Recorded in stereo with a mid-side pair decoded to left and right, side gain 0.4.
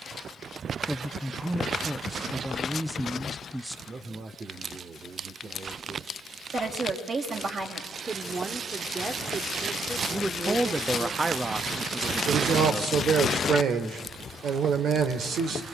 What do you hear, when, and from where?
0.9 s a man speaking: 10° right, 1.2 m
3.9 s a man speaking: 45° right, 2.5 m
6.5 s a woman speaking: 50° right, 5 m
8.0 s a woman speaking: 30° right, 3 m
10.1 s a man speaking: 25° right, 1.0 m
12.2 s a man speaking: 65° right, 3 m